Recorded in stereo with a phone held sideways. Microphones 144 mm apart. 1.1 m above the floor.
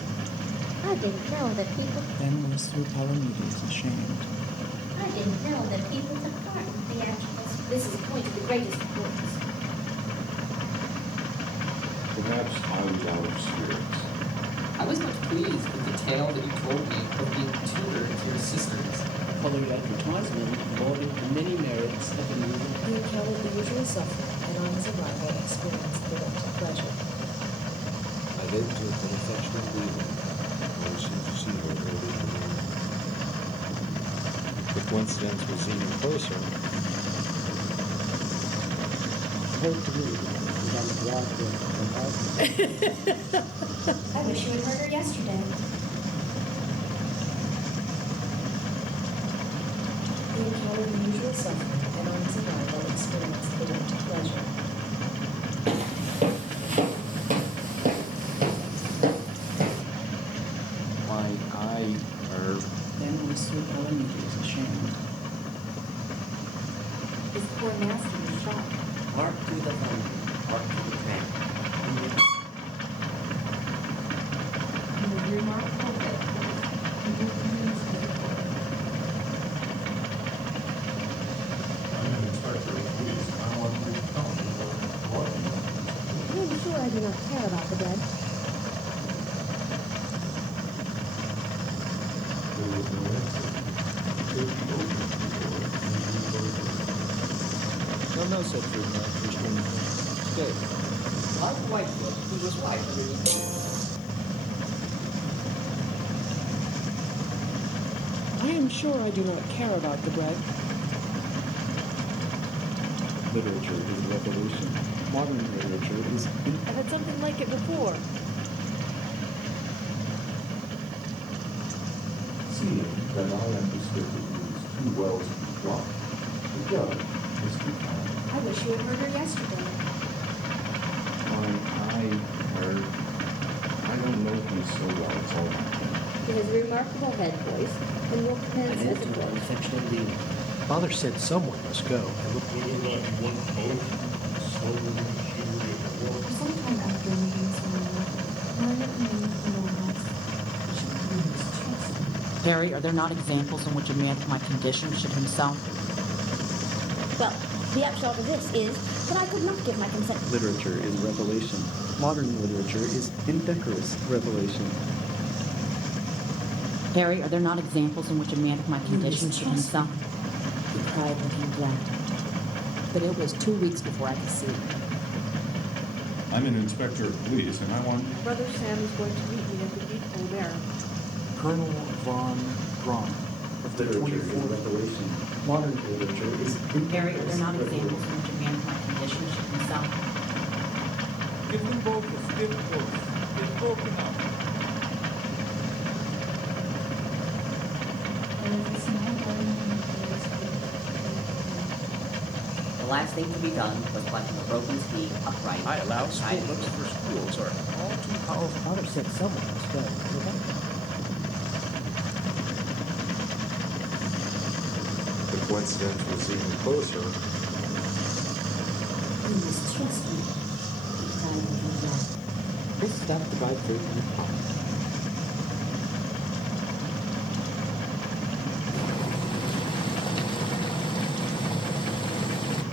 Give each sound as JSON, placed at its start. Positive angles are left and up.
{"t": 0.8, "sound": "a woman speaking", "side_deg": -20, "distance_m": 0.7}
{"t": 2.2, "sound": "a woman speaking", "side_deg": 55, "distance_m": 0.5}
{"t": 5.0, "sound": "a woman speaking", "side_deg": -75, "distance_m": 4.0}
{"t": 7.7, "sound": "a woman speaking", "side_deg": 10, "distance_m": 4.5}
{"t": 12.2, "sound": "a man speaking", "side_deg": -70, "distance_m": 1.8}
{"t": 14.8, "sound": "a man speaking", "side_deg": 30, "distance_m": 3.0}
{"t": 19.3, "sound": "a woman speaking", "side_deg": -65, "distance_m": 1.9}
{"t": 22.9, "sound": "a woman speaking", "side_deg": 35, "distance_m": 2.0}
{"t": 28.4, "sound": "a man speaking", "side_deg": 45, "distance_m": 1.0}
{"t": 34.8, "sound": "a man speaking", "side_deg": 50, "distance_m": 0.6}
{"t": 39.5, "sound": "a man speaking", "side_deg": -35, "distance_m": 0.9}
{"t": 42.4, "sound": "a giggle", "side_deg": 65, "distance_m": 0.6}
{"t": 44.1, "sound": "a woman speaking", "side_deg": -55, "distance_m": 5.0}
{"t": 50.3, "sound": "a woman speaking", "side_deg": -35, "distance_m": 4.5}
{"t": 55.7, "sound": "footsteps", "side_deg": -45, "distance_m": 2.5}
{"t": 61.1, "sound": "a man speaking", "side_deg": 30, "distance_m": 0.9}
{"t": 63.0, "sound": "a woman speaking", "side_deg": -65, "distance_m": 2.5}
{"t": 67.3, "sound": "a woman speaking", "side_deg": -15, "distance_m": 4.0}
{"t": 69.1, "sound": "a man speaking", "side_deg": -75, "distance_m": 2.5}
{"t": 72.2, "sound": "a violin", "side_deg": -45, "distance_m": 0.5}
{"t": 75.0, "sound": "a woman speaking", "side_deg": -15, "distance_m": 6.5}
{"t": 81.9, "sound": "a man speaking", "side_deg": -20, "distance_m": 6.0}
{"t": 86.3, "sound": "a woman speaking", "side_deg": 15, "distance_m": 0.9}
{"t": 92.5, "sound": "a man speaking", "side_deg": 10, "distance_m": 5.0}
{"t": 98.2, "sound": "a man speaking", "side_deg": -40, "distance_m": 0.7}
{"t": 101.4, "sound": "a man speaking", "side_deg": -50, "distance_m": 3.0}
{"t": 103.2, "sound": "a chime", "side_deg": -50, "distance_m": 0.9}
{"t": 108.4, "sound": "a woman speaking", "side_deg": 50, "distance_m": 0.7}
{"t": 113.3, "sound": "a man speaking", "side_deg": -50, "distance_m": 1.2}
{"t": 116.7, "sound": "a woman speaking", "side_deg": -55, "distance_m": 0.7}
{"t": 122.5, "sound": "a man speaking", "side_deg": 25, "distance_m": 5.5}
{"t": 128.3, "sound": "a woman speaking", "side_deg": -35, "distance_m": 2.5}
{"t": 131.3, "sound": "a man speaking", "side_deg": -75, "distance_m": 1.6}
{"t": 136.3, "sound": "a woman speaking", "side_deg": 65, "distance_m": 0.9}
{"t": 138.7, "sound": "a man speaking", "side_deg": -75, "distance_m": 1.9}
{"t": 140.7, "sound": "a man speaking", "side_deg": 5, "distance_m": 0.8}
{"t": 142.5, "sound": "a man speaking", "side_deg": -60, "distance_m": 5.0}
{"t": 146.2, "sound": "a woman speaking", "side_deg": -10, "distance_m": 2.5}
{"t": 151.0, "sound": "a woman speaking", "side_deg": -55, "distance_m": 4.0}
{"t": 152.4, "sound": "a woman speaking", "side_deg": 30, "distance_m": 0.6}
{"t": 157.2, "sound": "a woman speaking", "side_deg": -40, "distance_m": 1.0}
{"t": 160.3, "sound": "a man speaking", "side_deg": 5, "distance_m": 0.6}
{"t": 166.9, "sound": "a woman speaking", "side_deg": -30, "distance_m": 0.6}
{"t": 168.8, "sound": "a woman speaking", "side_deg": -50, "distance_m": 2.5}
{"t": 172.9, "sound": "a woman speaking", "side_deg": -25, "distance_m": 0.7}
{"t": 176.3, "sound": "a man speaking", "side_deg": 85, "distance_m": 1.1}
{"t": 178.2, "sound": "a woman speaking", "side_deg": 10, "distance_m": 1.5}
{"t": 181.4, "sound": "a man speaking", "side_deg": -5, "distance_m": 1.3}
{"t": 183.8, "sound": "a man speaking", "side_deg": -20, "distance_m": 4.0}
{"t": 186.9, "sound": "a woman speaking", "side_deg": -5, "distance_m": 4.0}
{"t": 191.5, "sound": "a man speaking", "side_deg": -65, "distance_m": 1.4}
{"t": 198.4, "sound": "a woman speaking", "side_deg": -20, "distance_m": 2.0}
{"t": 202.8, "sound": "a man speaking", "side_deg": 15, "distance_m": 2.5}
{"t": 205.7, "sound": "a man speaking", "side_deg": 5, "distance_m": 1.1}
{"t": 208.7, "sound": "a man speaking", "side_deg": 45, "distance_m": 0.6}
{"t": 215.3, "sound": "a man speaking", "side_deg": 20, "distance_m": 1.3}
{"t": 219.2, "sound": "a woman speaking", "side_deg": -60, "distance_m": 2.5}
{"t": 222.8, "sound": "a man speaking", "side_deg": 50, "distance_m": 0.9}
{"t": 228.7, "sound": "boiling", "side_deg": 35, "distance_m": 0.8}